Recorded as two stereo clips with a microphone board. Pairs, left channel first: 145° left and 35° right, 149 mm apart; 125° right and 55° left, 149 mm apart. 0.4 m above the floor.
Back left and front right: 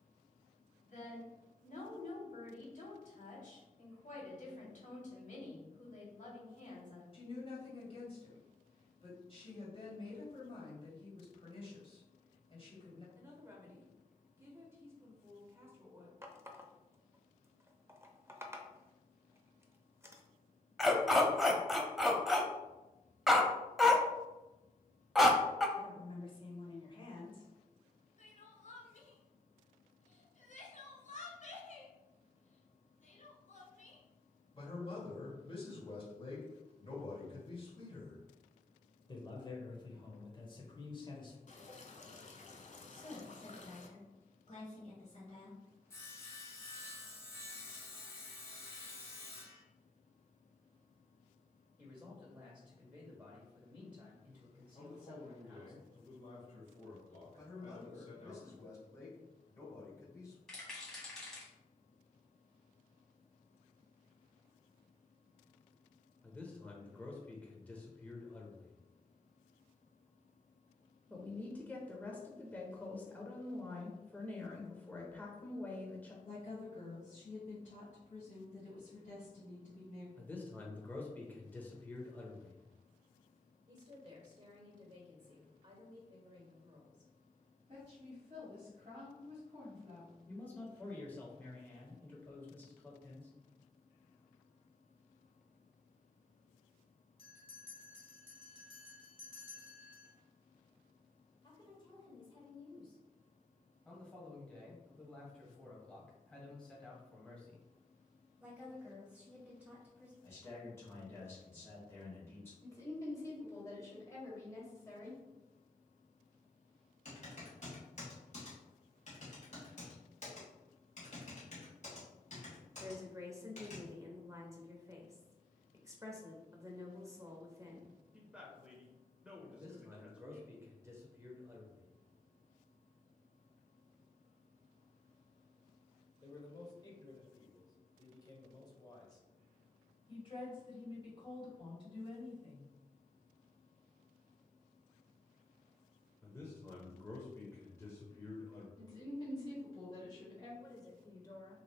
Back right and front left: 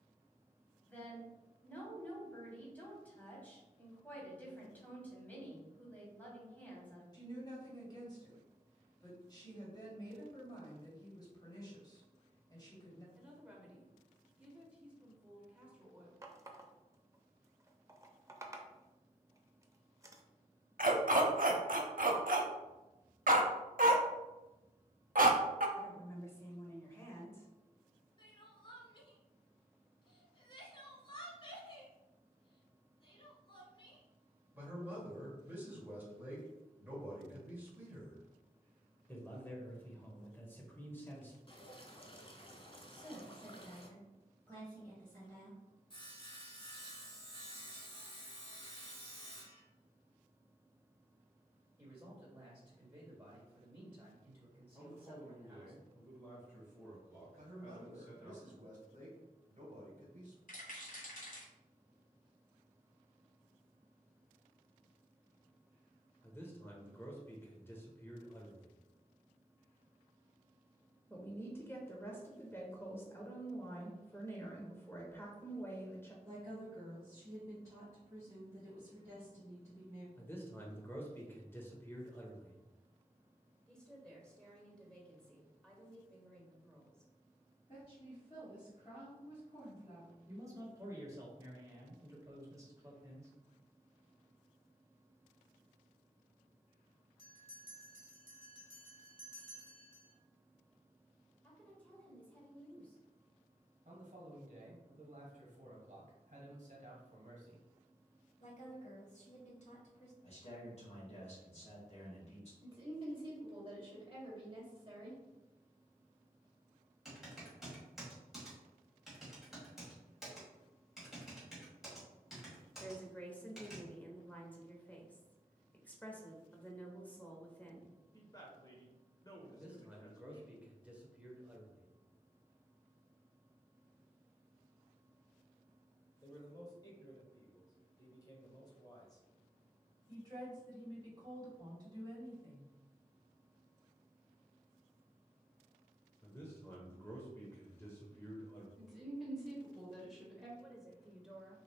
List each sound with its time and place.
0.9 s a woman speaking: 160° left, 2.0 m
7.1 s a woman speaking: straight behind, 2 m
13.2 s a woman speaking: 5° right, 1.0 m
16.2 s a running tap: 15° left, 0.5 m
20.8 s a dog barking: 55° left, 0.6 m
25.8 s a woman speaking: 175° left, 1.1 m
28.2 s crying: straight behind, 0.9 m
34.5 s a man speaking: 125° left, 1.7 m
39.1 s a man speaking: 170° left, 1.1 m
41.5 s dripping: 175° right, 0.7 m
42.9 s a woman speaking: 160° left, 1.8 m
45.9 s sawing: 155° right, 1.2 m
51.8 s a man speaking: 20° left, 1.4 m
54.7 s a man speaking: 125° left, 1.8 m
57.4 s a man speaking: 80° left, 1.6 m
60.5 s a rattle: 130° right, 1.8 m
66.2 s a man speaking: 160° right, 0.9 m
71.1 s a woman speaking: 160° right, 0.8 m
76.2 s a woman speaking: 120° left, 1.9 m
80.2 s a man speaking: 165° right, 0.9 m
83.7 s a woman speaking: 45° right, 1.5 m
87.7 s a woman speaking: 80° right, 2 m
90.3 s a man speaking: 90° left, 1.2 m
97.2 s a bell: 170° right, 1.5 m
101.4 s a woman speaking: 165° left, 1.4 m
103.8 s a man speaking: 65° left, 1.4 m
108.4 s a woman speaking: 110° right, 2 m
110.2 s a man speaking: 145° right, 1.7 m
112.6 s a woman speaking: 90° left, 1.9 m
117.0 s typing on a keyboard: 145° left, 2 m
122.8 s a woman speaking: 60° right, 0.8 m
128.1 s a man speaking: 110° right, 1.0 m
129.5 s a man speaking: 5° right, 0.9 m
136.2 s a man speaking: 170° right, 1.0 m
140.1 s a woman speaking: 110° left, 2.0 m
146.2 s a man speaking: 170° right, 0.9 m
148.8 s a woman speaking: 145° left, 1.5 m
150.6 s a woman speaking: 140° left, 0.9 m